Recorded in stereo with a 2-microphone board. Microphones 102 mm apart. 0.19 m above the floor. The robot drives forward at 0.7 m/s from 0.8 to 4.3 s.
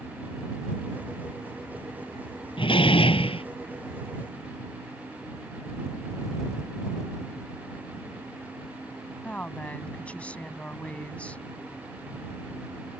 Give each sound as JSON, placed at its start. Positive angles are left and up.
{"t": 2.6, "sound": "a door slam", "side_deg": 60}
{"t": 9.2, "sound": "a woman speaking", "side_deg": 15}